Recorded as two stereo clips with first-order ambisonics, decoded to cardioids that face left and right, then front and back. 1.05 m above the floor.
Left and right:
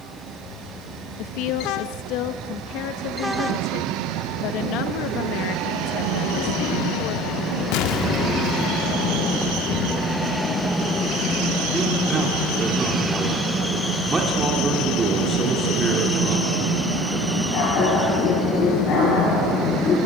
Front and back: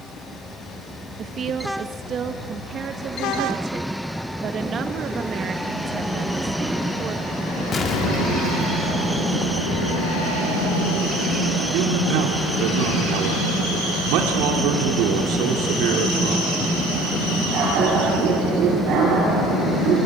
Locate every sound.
1.2 s a woman speaking: 120° left, 0.9 m
7.7 s an explosion: 70° left, 1.5 m
11.7 s a man speaking: 165° right, 3.5 m
17.5 s a dog barking: 135° left, 8.5 m